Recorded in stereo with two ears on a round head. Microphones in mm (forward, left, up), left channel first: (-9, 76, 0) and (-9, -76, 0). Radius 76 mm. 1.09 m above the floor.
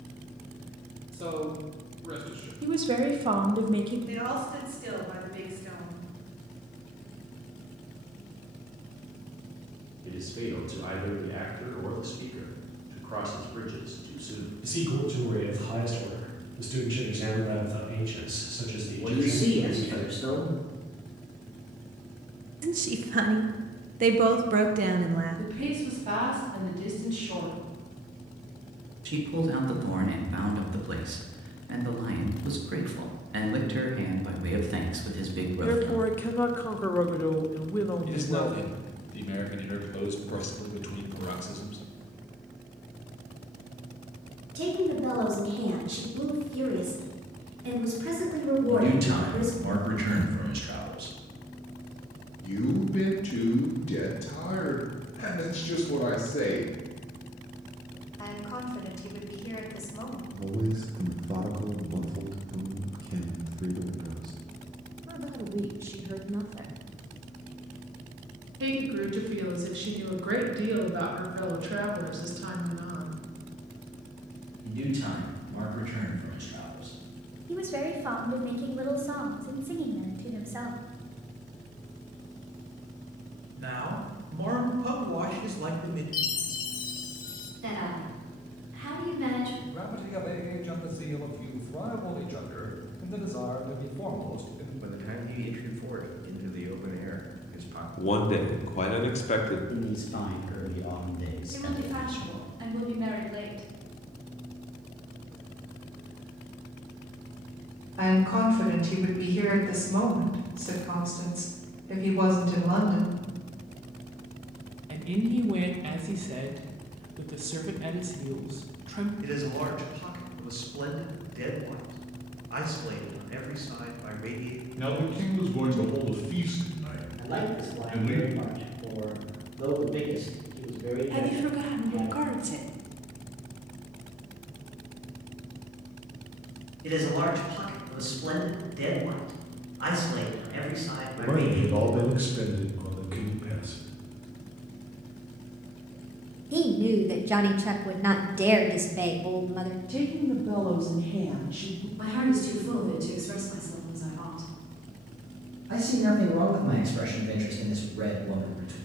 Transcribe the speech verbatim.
So, rest assured. He was very fond of making... They all stood still by the big stone. It is fatal to either the actor or the speaker to cross his bridges too soon. To see gold jewelry of the highest order, the student should examine that without ancients, such as the... What do you see, Miss Featherstone? Isn't she funny? They both broke down and laughed. The pace was fast and the distance short. She pulled out the thorn and bound up the place, and the lion was grateful and licked her hand by way of thanks with his big rough. Therefore, it cannot conquer Ruggedo and will on his well. It is nothing. The American interposed brusquely between paroxysms. Taking the bellows in hand, she blew furiously, and was presently rewarded. In due time, Mark returned from his travels. You've been too dead tired, and that's just what I say. I am confident he would be here at this moment. Always the methodical, muffled boom of cannon through the windows. For about a week, she heard nothing. Katie grew to feel as if she knew a great deal about her fellow travelers as time went on. In due time, Mark returned from his travels. He was very fond of making little songs and singing them to himself. Now, Mark Pugwash is like the mid... That I... How do you manage... Gravity of age and the zeal of youth rival each other in the desire to be foremost in... By the time he issued forth into the open air, his pocket... One day, quite unexpected... In these fine early autumn days... They will be fashionable, and will be married late. I am confident he would be here at this moment, said Constance, if he wasn't in London. And in he went, as he said, with the servant at his heels, trembling. It is a large pocket of a splendid dead white, isolated on every side by radiating. Now the king was going to hold a feast tonight. I like this line very much, for though the biggest, he was very... Have you forgotten who guards it? It is a large pocket of a splendid dead white, isolated on every side by radiating. Money had all been expended on the king passing. He knew that Johnny Chuck would not dare disobey old mother. Taking the bellows in hand, she... My heart is too full of it to express myself as I ought. I see nothing wrong with my expression of interest in this red woman.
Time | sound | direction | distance
1.1 | a man speaking | 35° right (ahead or behind) | 2 m
2.6 | a woman speaking | 30° right (ahead or behind) | 0.7 m
4.1 | a woman speaking | 55° right (ahead or behind) | 1.8 m
10.1 | a man speaking | 20° right (ahead or behind) | 2 m
14.6 | a man speaking | 30° right (ahead or behind) | 3 m
19.0 | a man speaking | centre (ahead or behind) | 1.5 m
22.6 | a woman speaking | 50° right (ahead or behind) | 0.5 m
25.4 | a woman speaking | 45° right (ahead or behind) | 2 m
29.1 | a man speaking | 80° right | 1.2 m
35.6 | a man speaking | 15° left (ahead or behind) | 0.6 m
38.1 | a man speaking | 45° left (ahead or behind) | 0.9 m
44.5 | a woman speaking | 75° right (ahead or behind) | 2 m
48.7 | a man speaking | 60° right (ahead or behind) | 1.4 m
52.4 | a man speaking | 35° left (ahead or behind) | 0.8 m
58.2 | a woman speaking | 20° left (ahead or behind) | 1.2 m
60.3 | a man speaking | 25° right (ahead or behind) | 0.6 m
65.1 | a woman speaking | 15° right (ahead or behind) | 0.9 m
68.6 | a woman speaking | 75° right (ahead or behind) | 1.4 m
74.6 | a man speaking | 75° right (ahead or behind) | 3 m
77.5 | a woman speaking | 15° right (ahead or behind) | 0.8 m
83.5 | a man speaking | 60° right (ahead or behind) | 1.3 m
86.1 | a chime | 50° left (ahead or behind) | 0.6 m
87.6 | a woman speaking | 80° right | 3 m
89.6 | a man speaking | 10° left (ahead or behind) | 1.4 m
94.8 | a man speaking | 55° right (ahead or behind) | 1.1 m
98.0 | a man speaking | 40° left (ahead or behind) | 0.7 m
99.7 | a man speaking | 50° left (ahead or behind) | 0.9 m
101.5 | a woman speaking | 25° right (ahead or behind) | 1.3 m
108.0 | a woman speaking | 35° right (ahead or behind) | 2.5 m
114.9 | a woman speaking | 40° right (ahead or behind) | 0.9 m
119.2 | a man speaking | 55° right (ahead or behind) | 1.3 m
124.8 | a man speaking | 5° left (ahead or behind) | 1.2 m
127.2 | a man speaking | 45° right (ahead or behind) | 2.5 m
131.1 | a woman speaking | 40° right (ahead or behind) | 0.8 m
136.8 | a man speaking | 75° right (ahead or behind) | 2 m
141.2 | a man speaking | 10° right (ahead or behind) | 0.8 m
146.5 | a woman speaking | 15° right (ahead or behind) | 0.6 m
149.9 | a woman speaking | 10° right (ahead or behind) | 1.0 m
152.0 | a woman speaking | 55° right (ahead or behind) | 3 m
155.7 | a man speaking | 70° right (ahead or behind) | 1.9 m